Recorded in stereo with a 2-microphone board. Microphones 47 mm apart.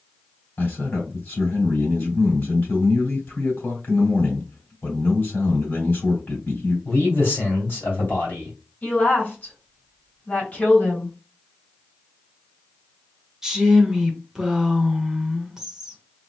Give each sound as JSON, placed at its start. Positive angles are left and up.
{"t": 0.6, "sound": "a man speaking", "side_deg": 50, "distance_m": 1.9}
{"t": 6.8, "sound": "a man speaking", "side_deg": 50, "distance_m": 2.0}
{"t": 8.8, "sound": "a woman speaking", "side_deg": 35, "distance_m": 2.0}
{"t": 13.4, "sound": "a woman speaking", "side_deg": -10, "distance_m": 1.1}